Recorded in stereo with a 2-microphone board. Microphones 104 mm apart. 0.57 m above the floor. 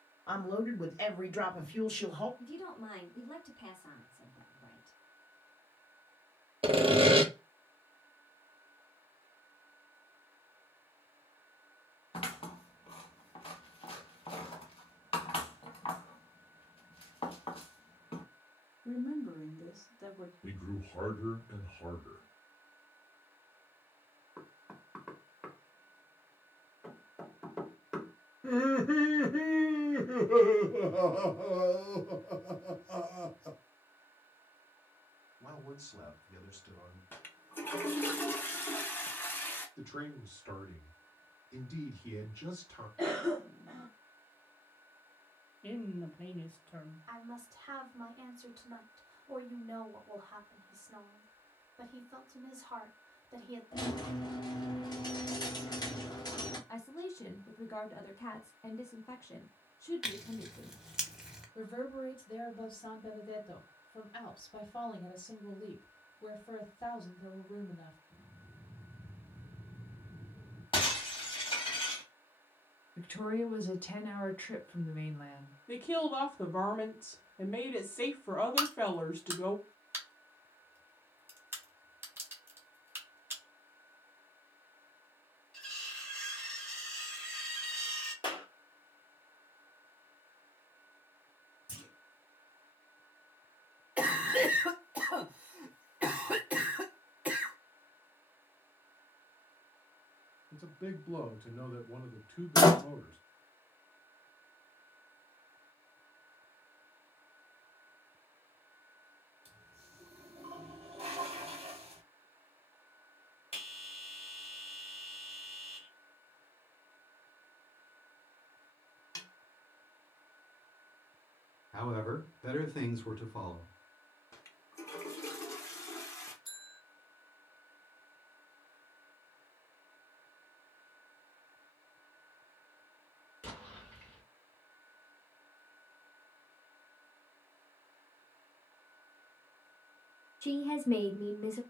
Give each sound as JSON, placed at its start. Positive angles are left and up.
{"t": 0.3, "sound": "a man speaking", "side_deg": 45, "distance_m": 1.2}
{"t": 2.4, "sound": "a woman speaking", "side_deg": 50, "distance_m": 1.4}
{"t": 6.6, "sound": "sawing", "side_deg": -60, "distance_m": 0.6}
{"t": 12.1, "sound": "scissors", "side_deg": 65, "distance_m": 0.7}
{"t": 18.9, "sound": "a woman speaking", "side_deg": 35, "distance_m": 1.5}
{"t": 20.4, "sound": "a man speaking", "side_deg": 15, "distance_m": 0.9}
{"t": 24.4, "sound": "knocking", "side_deg": 0, "distance_m": 0.6}
{"t": 28.4, "sound": "laughter", "side_deg": 10, "distance_m": 0.8}
{"t": 35.4, "sound": "a man speaking", "side_deg": 25, "distance_m": 1.2}
{"t": 37.1, "sound": "a toilet flushing", "side_deg": 20, "distance_m": 0.5}
{"t": 39.8, "sound": "a man speaking", "side_deg": 30, "distance_m": 1.5}
{"t": 43.0, "sound": "a cough", "side_deg": 5, "distance_m": 1.3}
{"t": 45.6, "sound": "a woman speaking", "side_deg": 15, "distance_m": 0.6}
{"t": 47.1, "sound": "a woman speaking", "side_deg": -30, "distance_m": 1.1}
{"t": 53.7, "sound": "a squeak", "side_deg": 40, "distance_m": 0.7}
{"t": 56.7, "sound": "a woman speaking", "side_deg": 30, "distance_m": 0.6}
{"t": 60.0, "sound": "tearing paper", "side_deg": -5, "distance_m": 0.7}
{"t": 61.5, "sound": "a woman speaking", "side_deg": 50, "distance_m": 1.7}
{"t": 68.1, "sound": "breathing", "side_deg": 10, "distance_m": 0.9}
{"t": 70.7, "sound": "breaking glass", "side_deg": 55, "distance_m": 1.2}
{"t": 73.0, "sound": "a woman speaking", "side_deg": 15, "distance_m": 0.6}
{"t": 75.7, "sound": "a woman speaking", "side_deg": 20, "distance_m": 0.9}
{"t": 78.6, "sound": "a crack", "side_deg": -20, "distance_m": 0.9}
{"t": 85.5, "sound": "cutlery clinking", "side_deg": 5, "distance_m": 1.0}
{"t": 88.2, "sound": "a clap", "side_deg": 50, "distance_m": 1.0}
{"t": 91.7, "sound": "a clunk", "side_deg": 50, "distance_m": 1.3}
{"t": 94.0, "sound": "a cough", "side_deg": -15, "distance_m": 0.6}
{"t": 100.5, "sound": "a man speaking", "side_deg": 15, "distance_m": 0.8}
{"t": 102.5, "sound": "a door slam", "side_deg": 40, "distance_m": 0.5}
{"t": 109.5, "sound": "a toilet flushing", "side_deg": -75, "distance_m": 0.8}
{"t": 113.5, "sound": "a bell", "side_deg": 65, "distance_m": 1.2}
{"t": 119.2, "sound": "a snare drum", "side_deg": 35, "distance_m": 0.6}
{"t": 121.7, "sound": "a man speaking", "side_deg": 40, "distance_m": 1.1}
{"t": 124.3, "sound": "a toilet flushing", "side_deg": 25, "distance_m": 0.7}
{"t": 126.5, "sound": "a bell", "side_deg": 0, "distance_m": 0.7}
{"t": 133.4, "sound": "an explosion", "side_deg": 10, "distance_m": 1.5}
{"t": 140.4, "sound": "a woman speaking", "side_deg": 25, "distance_m": 0.6}